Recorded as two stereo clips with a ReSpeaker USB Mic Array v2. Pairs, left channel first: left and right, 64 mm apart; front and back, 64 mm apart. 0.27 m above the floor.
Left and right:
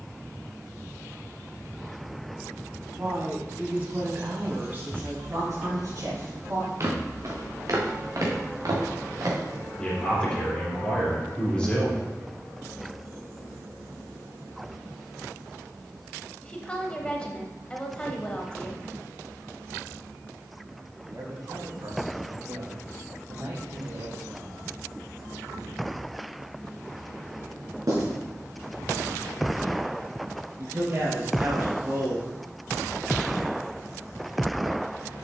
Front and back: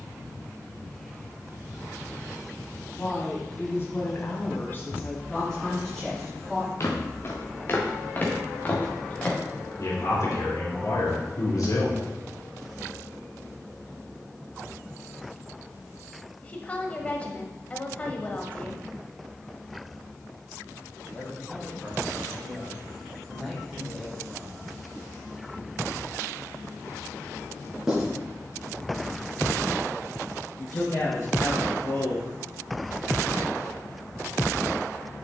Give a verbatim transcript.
Why, it is but an hour since I... Fox finds his chest. Fox. The apothecary inquired who was ill. If you call in your regiment, I will tell you what I'll do. You took out his power of gold.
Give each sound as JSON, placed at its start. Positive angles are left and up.
{"t": 3.0, "sound": "a woman speaking", "azimuth_deg": -45, "distance_m": 2.0}
{"t": 5.3, "sound": "a woman speaking", "azimuth_deg": -85, "distance_m": 3.0}
{"t": 6.8, "sound": "footsteps", "azimuth_deg": -45, "distance_m": 2.0}
{"t": 9.8, "sound": "a man speaking", "azimuth_deg": 20, "distance_m": 3.0}
{"t": 16.4, "sound": "a woman speaking", "azimuth_deg": 35, "distance_m": 1.1}
{"t": 21.1, "sound": "a man speaking", "azimuth_deg": -90, "distance_m": 3.5}
{"t": 27.9, "sound": "writing", "azimuth_deg": -100, "distance_m": 4.0}
{"t": 30.6, "sound": "a man speaking", "azimuth_deg": -40, "distance_m": 3.5}